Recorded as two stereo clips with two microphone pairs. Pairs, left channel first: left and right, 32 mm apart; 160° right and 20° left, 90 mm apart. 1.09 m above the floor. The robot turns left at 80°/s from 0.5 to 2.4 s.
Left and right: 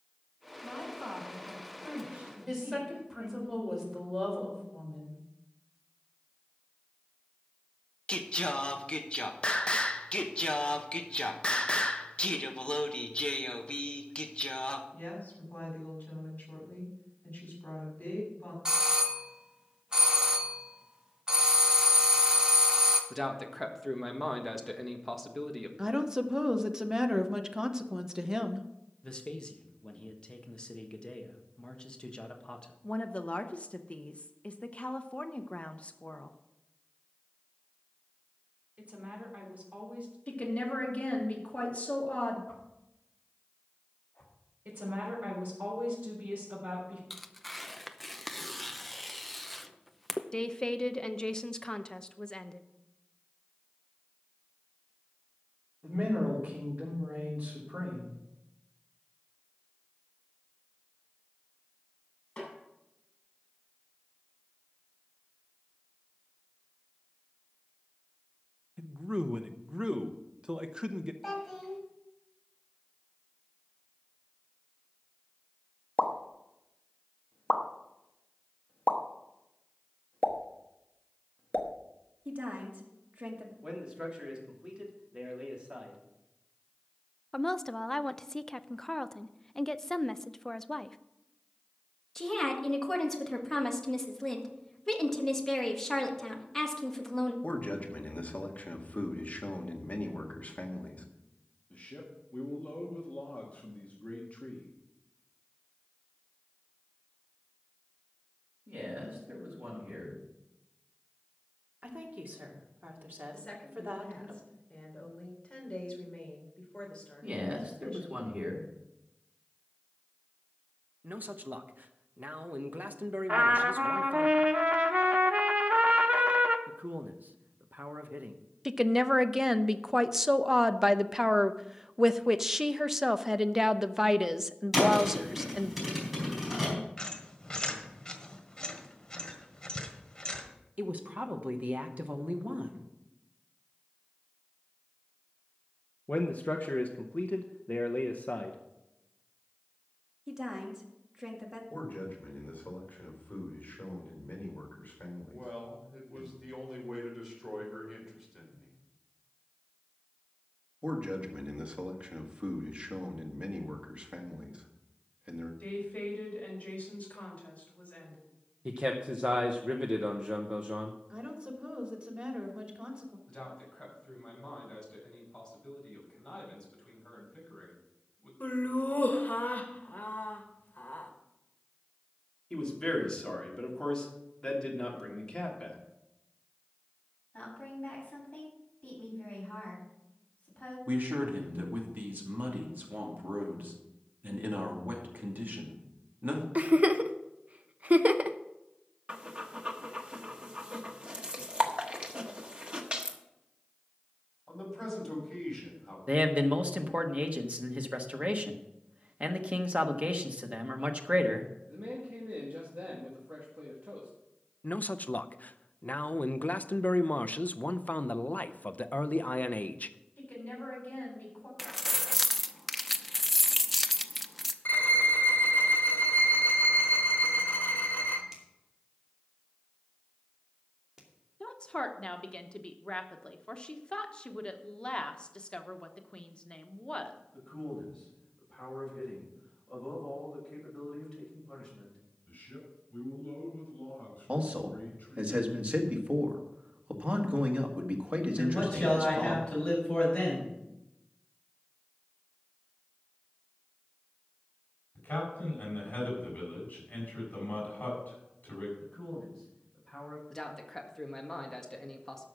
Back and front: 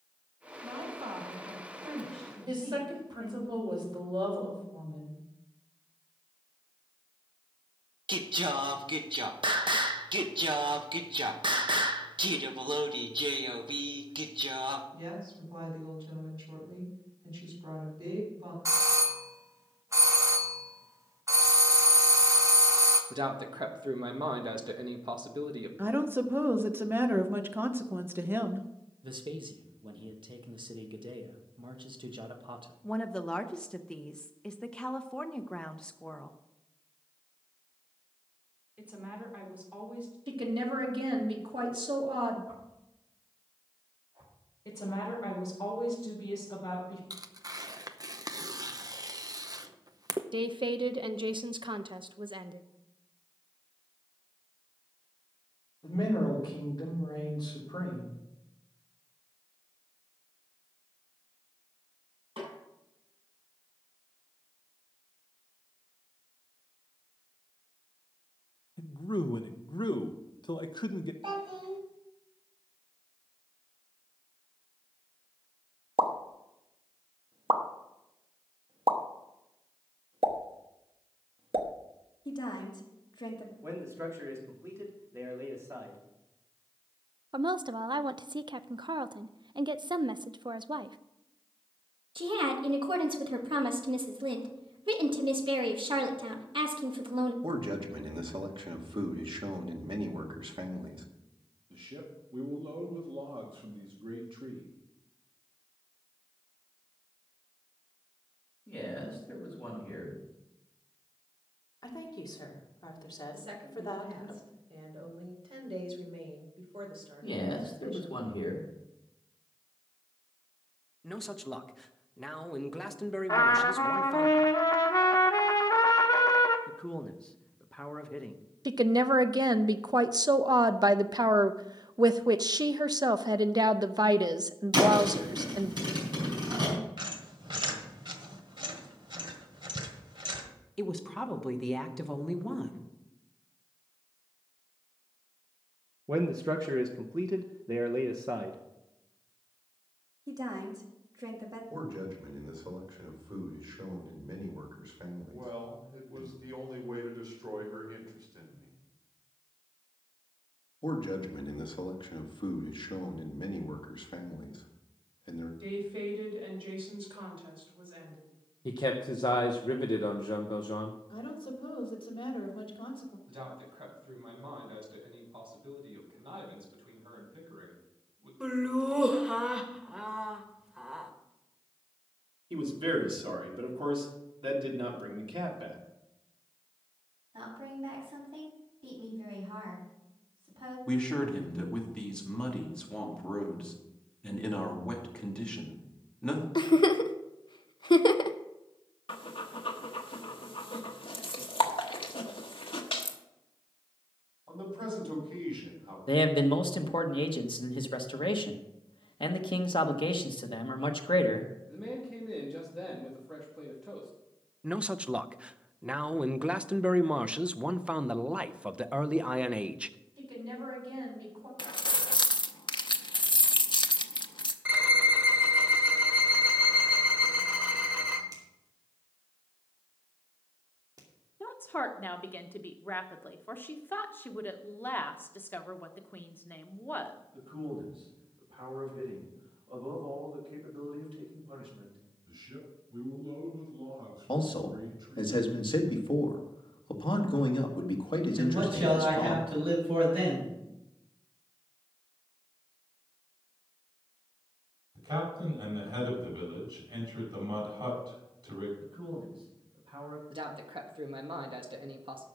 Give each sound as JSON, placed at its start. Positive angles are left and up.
{"t": 0.6, "sound": "a woman speaking", "azimuth_deg": 75, "distance_m": 5.5}
{"t": 2.5, "sound": "a woman speaking", "azimuth_deg": -10, "distance_m": 5.0}
{"t": 8.1, "sound": "singing", "azimuth_deg": 35, "distance_m": 1.1}
{"t": 14.9, "sound": "a woman speaking", "azimuth_deg": 45, "distance_m": 6.0}
{"t": 18.6, "sound": "a doorbell", "azimuth_deg": -30, "distance_m": 1.2}
{"t": 23.1, "sound": "a man speaking", "azimuth_deg": -5, "distance_m": 1.5}
{"t": 25.8, "sound": "a woman speaking", "azimuth_deg": -30, "distance_m": 0.9}
{"t": 29.0, "sound": "a man speaking", "azimuth_deg": 30, "distance_m": 1.4}
{"t": 32.8, "sound": "a woman speaking", "azimuth_deg": 120, "distance_m": 0.6}
{"t": 38.8, "sound": "a woman speaking", "azimuth_deg": -50, "distance_m": 3.5}
{"t": 40.3, "sound": "a woman speaking", "azimuth_deg": 40, "distance_m": 2.5}
{"t": 42.5, "sound": "a whoosh", "azimuth_deg": 25, "distance_m": 6.0}
{"t": 44.6, "sound": "a woman speaking", "azimuth_deg": -100, "distance_m": 4.0}
{"t": 47.1, "sound": "tearing paper", "azimuth_deg": -5, "distance_m": 0.7}
{"t": 50.3, "sound": "a woman speaking", "azimuth_deg": 20, "distance_m": 0.8}
{"t": 55.8, "sound": "a man speaking", "azimuth_deg": -115, "distance_m": 3.5}
{"t": 62.4, "sound": "a snare drum", "azimuth_deg": 25, "distance_m": 7.5}
{"t": 68.8, "sound": "a man speaking", "azimuth_deg": -150, "distance_m": 0.9}
{"t": 71.2, "sound": "a child speaking", "azimuth_deg": 0, "distance_m": 3.5}
{"t": 76.0, "sound": "a pop", "azimuth_deg": 40, "distance_m": 1.1}
{"t": 82.2, "sound": "a woman speaking", "azimuth_deg": -125, "distance_m": 2.5}
{"t": 83.6, "sound": "a man speaking", "azimuth_deg": -35, "distance_m": 3.0}
{"t": 87.3, "sound": "a woman speaking", "azimuth_deg": 10, "distance_m": 0.5}
{"t": 92.2, "sound": "a woman speaking", "azimuth_deg": 10, "distance_m": 1.8}
{"t": 97.4, "sound": "a man speaking", "azimuth_deg": 45, "distance_m": 1.8}
{"t": 101.7, "sound": "a man speaking", "azimuth_deg": 40, "distance_m": 1.7}
{"t": 108.7, "sound": "a man speaking", "azimuth_deg": -85, "distance_m": 5.5}
{"t": 111.8, "sound": "a woman speaking", "azimuth_deg": -115, "distance_m": 2.5}
{"t": 113.3, "sound": "a woman speaking", "azimuth_deg": 25, "distance_m": 3.5}
{"t": 117.2, "sound": "a man speaking", "azimuth_deg": -130, "distance_m": 2.5}
{"t": 121.0, "sound": "a man speaking", "azimuth_deg": -70, "distance_m": 1.0}
{"t": 123.3, "sound": "a trumpet", "azimuth_deg": -115, "distance_m": 0.9}
{"t": 126.7, "sound": "a man speaking", "azimuth_deg": -75, "distance_m": 0.9}
{"t": 128.7, "sound": "a woman speaking", "azimuth_deg": -20, "distance_m": 0.6}
{"t": 134.7, "sound": "a thud", "azimuth_deg": -10, "distance_m": 4.0}
{"t": 137.0, "sound": "a squeak", "azimuth_deg": 20, "distance_m": 1.6}
{"t": 140.8, "sound": "a woman speaking", "azimuth_deg": -70, "distance_m": 1.1}
{"t": 146.1, "sound": "a man speaking", "azimuth_deg": 65, "distance_m": 0.8}
{"t": 150.3, "sound": "a woman speaking", "azimuth_deg": -20, "distance_m": 2.5}
{"t": 151.7, "sound": "a man speaking", "azimuth_deg": 55, "distance_m": 4.5}
{"t": 155.3, "sound": "a man speaking", "azimuth_deg": -20, "distance_m": 4.0}
{"t": 160.8, "sound": "a man speaking", "azimuth_deg": -140, "distance_m": 1.8}
{"t": 165.6, "sound": "a woman speaking", "azimuth_deg": 40, "distance_m": 5.5}
{"t": 168.7, "sound": "a man speaking", "azimuth_deg": -135, "distance_m": 0.8}
{"t": 171.1, "sound": "a woman speaking", "azimuth_deg": -145, "distance_m": 2.5}
{"t": 173.3, "sound": "a man speaking", "azimuth_deg": 20, "distance_m": 6.0}
{"t": 178.4, "sound": "laughter", "azimuth_deg": 105, "distance_m": 1.4}
{"t": 182.5, "sound": "a man speaking", "azimuth_deg": 20, "distance_m": 3.0}
{"t": 187.3, "sound": "a woman speaking", "azimuth_deg": 35, "distance_m": 7.5}
{"t": 190.9, "sound": "a man speaking", "azimuth_deg": -80, "distance_m": 2.5}
{"t": 196.6, "sound": "a giggle", "azimuth_deg": -130, "distance_m": 0.7}
{"t": 199.1, "sound": "breathing", "azimuth_deg": -145, "distance_m": 1.3}
{"t": 204.5, "sound": "a man speaking", "azimuth_deg": 5, "distance_m": 6.0}
{"t": 206.1, "sound": "a man speaking", "azimuth_deg": -135, "distance_m": 1.3}
{"t": 211.7, "sound": "a man speaking", "azimuth_deg": -65, "distance_m": 1.9}
{"t": 214.6, "sound": "a man speaking", "azimuth_deg": 95, "distance_m": 0.5}
{"t": 220.2, "sound": "a woman speaking", "azimuth_deg": 45, "distance_m": 7.0}
{"t": 221.6, "sound": "keys jangling", "azimuth_deg": 180, "distance_m": 0.7}
{"t": 224.7, "sound": "a violin", "azimuth_deg": 90, "distance_m": 1.6}
{"t": 228.3, "sound": "a finger snap", "azimuth_deg": -20, "distance_m": 2.5}
{"t": 231.4, "sound": "a woman speaking", "azimuth_deg": 140, "distance_m": 1.0}
{"t": 237.3, "sound": "a man speaking", "azimuth_deg": 15, "distance_m": 6.5}
{"t": 242.3, "sound": "a man speaking", "azimuth_deg": 55, "distance_m": 7.5}
{"t": 244.3, "sound": "a man speaking", "azimuth_deg": -135, "distance_m": 1.7}
{"t": 248.4, "sound": "a man speaking", "azimuth_deg": 25, "distance_m": 7.0}
{"t": 254.9, "sound": "a man speaking", "azimuth_deg": 50, "distance_m": 7.0}
{"t": 258.8, "sound": "a man speaking", "azimuth_deg": 15, "distance_m": 6.0}
{"t": 260.3, "sound": "a man speaking", "azimuth_deg": 10, "distance_m": 1.7}